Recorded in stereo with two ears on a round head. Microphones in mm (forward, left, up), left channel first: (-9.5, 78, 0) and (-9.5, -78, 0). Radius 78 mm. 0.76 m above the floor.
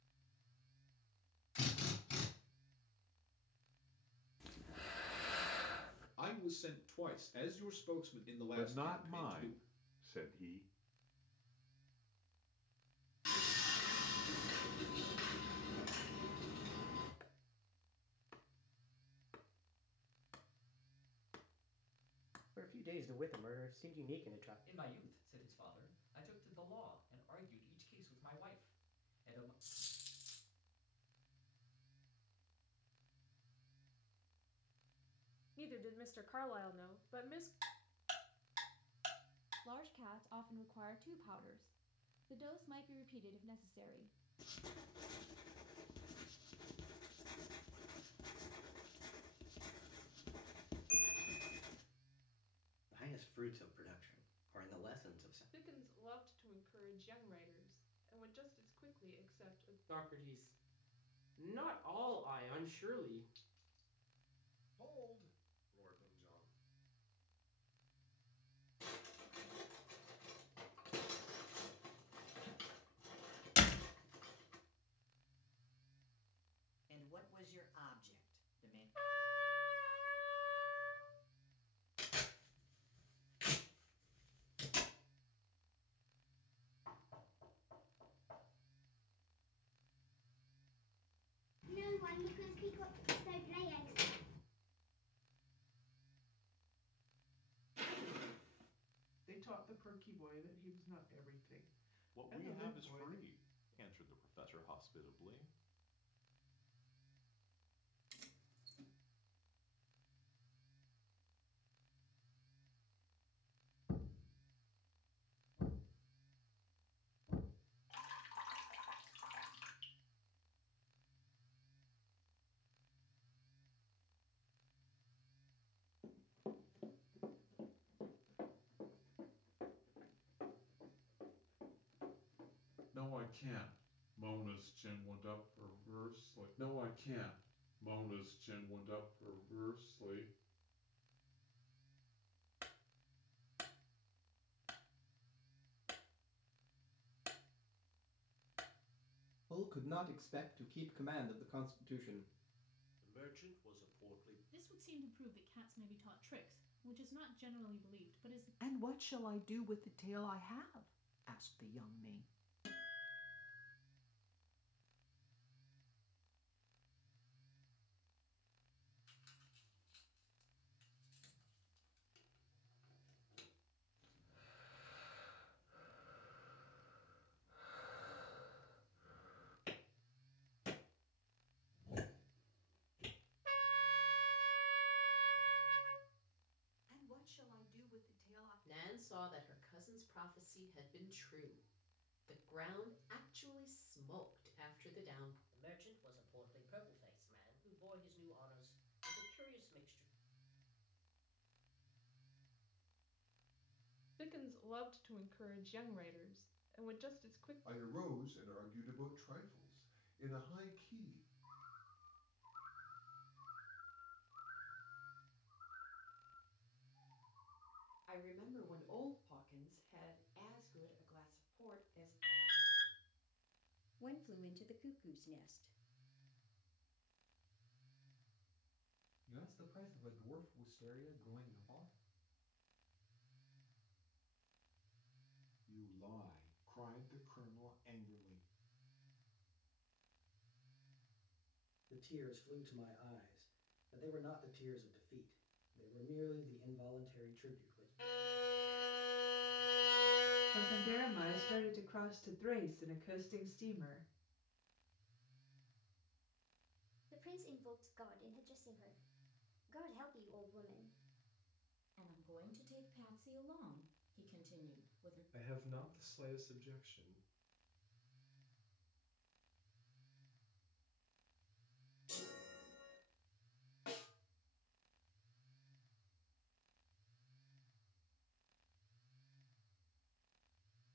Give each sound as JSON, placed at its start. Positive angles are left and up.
{"t": 1.6, "sound": "a drill", "side_deg": 35, "distance_m": 1.9}
{"t": 4.4, "sound": "breathing", "side_deg": 0, "distance_m": 0.6}
{"t": 6.2, "sound": "a man speaking", "side_deg": 50, "distance_m": 1.2}
{"t": 8.6, "sound": "a man speaking", "side_deg": -10, "distance_m": 0.6}
{"t": 13.2, "sound": "sawing", "side_deg": 50, "distance_m": 2.0}
{"t": 17.2, "sound": "chopping", "side_deg": 10, "distance_m": 0.7}
{"t": 22.6, "sound": "a man speaking", "side_deg": -15, "distance_m": 0.7}
{"t": 24.7, "sound": "a man speaking", "side_deg": 65, "distance_m": 3.0}
{"t": 29.6, "sound": "a dropped coin", "side_deg": 30, "distance_m": 1.1}
{"t": 35.6, "sound": "a woman speaking", "side_deg": 15, "distance_m": 0.7}
{"t": 37.6, "sound": "ticking", "side_deg": -40, "distance_m": 1.4}
{"t": 39.6, "sound": "a woman speaking", "side_deg": -25, "distance_m": 0.5}
{"t": 44.4, "sound": "writing", "side_deg": 25, "distance_m": 0.5}
{"t": 50.9, "sound": "a bell", "side_deg": 55, "distance_m": 1.5}
{"t": 52.9, "sound": "a man speaking", "side_deg": 45, "distance_m": 1.5}
{"t": 55.5, "sound": "a woman speaking", "side_deg": -5, "distance_m": 1.3}
{"t": 59.9, "sound": "a man speaking", "side_deg": -50, "distance_m": 1.3}
{"t": 63.4, "sound": "a clink", "side_deg": 45, "distance_m": 2.5}
{"t": 64.8, "sound": "a man speaking", "side_deg": 65, "distance_m": 3.5}
{"t": 68.8, "sound": "a drawer", "side_deg": 15, "distance_m": 1.8}
{"t": 73.6, "sound": "a door slam", "side_deg": 50, "distance_m": 0.9}
{"t": 76.9, "sound": "a man speaking", "side_deg": 40, "distance_m": 1.1}
{"t": 79.0, "sound": "a trumpet", "side_deg": 0, "distance_m": 1.4}
{"t": 82.0, "sound": "tearing paper", "side_deg": 30, "distance_m": 2.0}
{"t": 86.8, "sound": "knocking", "side_deg": 45, "distance_m": 3.0}
{"t": 91.6, "sound": "a child speaking", "side_deg": 50, "distance_m": 0.9}
{"t": 97.8, "sound": "a zipper", "side_deg": -40, "distance_m": 0.9}
{"t": 99.3, "sound": "a woman speaking", "side_deg": 20, "distance_m": 2.0}
{"t": 102.2, "sound": "a man speaking", "side_deg": 30, "distance_m": 0.7}
{"t": 108.1, "sound": "keys jangling", "side_deg": -65, "distance_m": 0.6}
{"t": 113.9, "sound": "a thud", "side_deg": 75, "distance_m": 1.7}
{"t": 117.9, "sound": "dripping", "side_deg": 40, "distance_m": 1.4}
{"t": 119.8, "sound": "dripping", "side_deg": 75, "distance_m": 2.5}
{"t": 126.0, "sound": "running footsteps", "side_deg": -25, "distance_m": 0.8}
{"t": 132.9, "sound": "a man speaking", "side_deg": 25, "distance_m": 1.6}
{"t": 136.6, "sound": "a man speaking", "side_deg": 55, "distance_m": 1.3}
{"t": 142.6, "sound": "a clunk", "side_deg": -15, "distance_m": 0.8}
{"t": 149.5, "sound": "a man speaking", "side_deg": -20, "distance_m": 0.9}
{"t": 153.0, "sound": "a man speaking", "side_deg": 45, "distance_m": 1.4}
{"t": 154.5, "sound": "a woman speaking", "side_deg": -40, "distance_m": 0.6}
{"t": 158.6, "sound": "a woman speaking", "side_deg": 10, "distance_m": 0.6}
{"t": 162.7, "sound": "a guitar", "side_deg": 35, "distance_m": 0.8}
{"t": 169.1, "sound": "a squeak", "side_deg": 65, "distance_m": 1.7}
{"t": 174.0, "sound": "breathing", "side_deg": 65, "distance_m": 2.5}
{"t": 179.7, "sound": "a clap", "side_deg": 40, "distance_m": 3.0}
{"t": 183.4, "sound": "a trumpet", "side_deg": -45, "distance_m": 0.6}
{"t": 186.9, "sound": "a woman speaking", "side_deg": 60, "distance_m": 2.5}
{"t": 188.7, "sound": "a woman speaking", "side_deg": 25, "distance_m": 1.9}
{"t": 195.5, "sound": "a man speaking", "side_deg": -40, "distance_m": 1.6}
{"t": 199.0, "sound": "a clink", "side_deg": 5, "distance_m": 0.9}
{"t": 204.2, "sound": "a woman speaking", "side_deg": 5, "distance_m": 0.9}
{"t": 207.7, "sound": "a man speaking", "side_deg": -25, "distance_m": 1.3}
{"t": 211.4, "sound": "a bird", "side_deg": 25, "distance_m": 2.5}
{"t": 218.1, "sound": "a woman speaking", "side_deg": 65, "distance_m": 2.0}
{"t": 222.2, "sound": "an alarm", "side_deg": 50, "distance_m": 1.4}
{"t": 224.0, "sound": "a woman speaking", "side_deg": 45, "distance_m": 0.8}
{"t": 229.3, "sound": "a man speaking", "side_deg": 65, "distance_m": 1.8}
{"t": 235.7, "sound": "a man speaking", "side_deg": 40, "distance_m": 1.7}
{"t": 241.9, "sound": "a man speaking", "side_deg": 55, "distance_m": 2.0}
{"t": 248.0, "sound": "a violin", "side_deg": 50, "distance_m": 1.4}
{"t": 250.5, "sound": "a woman speaking", "side_deg": 35, "distance_m": 1.6}
{"t": 257.1, "sound": "a woman speaking", "side_deg": -20, "distance_m": 1.2}
{"t": 262.0, "sound": "a woman speaking", "side_deg": -50, "distance_m": 1.4}
{"t": 265.3, "sound": "a man speaking", "side_deg": -55, "distance_m": 1.5}
{"t": 272.1, "sound": "a chime", "side_deg": 45, "distance_m": 3.0}
{"t": 273.9, "sound": "a snare drum", "side_deg": 60, "distance_m": 2.0}